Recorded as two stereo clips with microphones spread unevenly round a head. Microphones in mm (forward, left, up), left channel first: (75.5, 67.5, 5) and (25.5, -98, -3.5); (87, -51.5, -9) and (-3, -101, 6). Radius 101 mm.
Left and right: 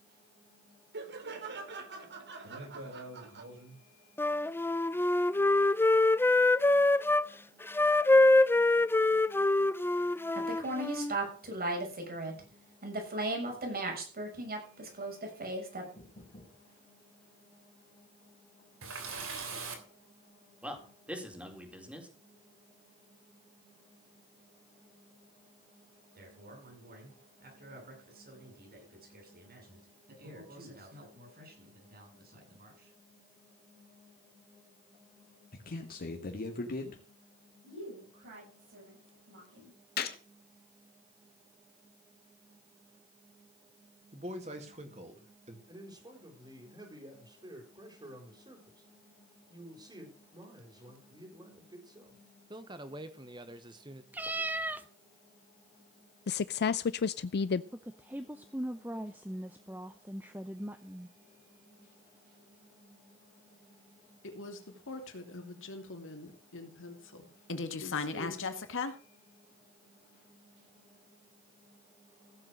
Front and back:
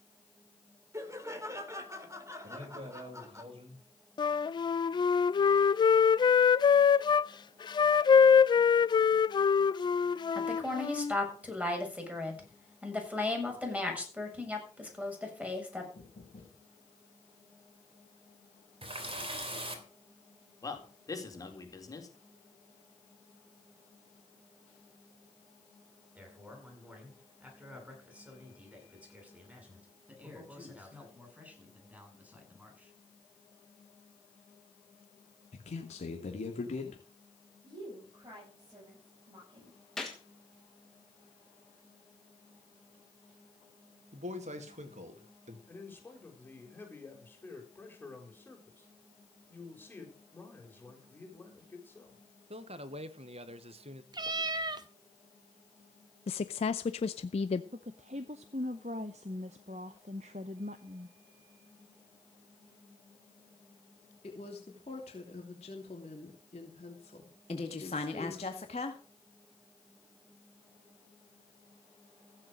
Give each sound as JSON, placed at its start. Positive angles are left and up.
{"t": 0.9, "sound": "laughter", "azimuth_deg": -90, "distance_m": 3.5}
{"t": 2.4, "sound": "a man speaking", "azimuth_deg": -120, "distance_m": 5.0}
{"t": 4.2, "sound": "a flute", "azimuth_deg": -5, "distance_m": 0.6}
{"t": 10.3, "sound": "a woman speaking", "azimuth_deg": -75, "distance_m": 7.0}
{"t": 15.9, "sound": "knocking", "azimuth_deg": 25, "distance_m": 4.5}
{"t": 18.8, "sound": "a running tap", "azimuth_deg": -120, "distance_m": 3.5}
{"t": 20.6, "sound": "a man speaking", "azimuth_deg": -25, "distance_m": 4.0}
{"t": 26.1, "sound": "a man speaking", "azimuth_deg": -75, "distance_m": 8.5}
{"t": 30.1, "sound": "a man speaking", "azimuth_deg": -75, "distance_m": 9.5}
{"t": 35.5, "sound": "a man speaking", "azimuth_deg": 35, "distance_m": 2.5}
{"t": 37.6, "sound": "a woman speaking", "azimuth_deg": -105, "distance_m": 8.0}
{"t": 40.0, "sound": "a gunshot", "azimuth_deg": 115, "distance_m": 1.2}
{"t": 44.1, "sound": "a man speaking", "azimuth_deg": -165, "distance_m": 2.0}
{"t": 45.7, "sound": "a man speaking", "azimuth_deg": -45, "distance_m": 5.0}
{"t": 52.5, "sound": "a man speaking", "azimuth_deg": -165, "distance_m": 1.0}
{"t": 54.1, "sound": "a cat meowing", "azimuth_deg": 170, "distance_m": 0.5}
{"t": 56.3, "sound": "a woman speaking", "azimuth_deg": 50, "distance_m": 0.5}
{"t": 57.7, "sound": "a woman speaking", "azimuth_deg": 175, "distance_m": 0.6}
{"t": 64.2, "sound": "a woman speaking", "azimuth_deg": 75, "distance_m": 3.0}
{"t": 67.5, "sound": "a woman speaking", "azimuth_deg": 75, "distance_m": 2.0}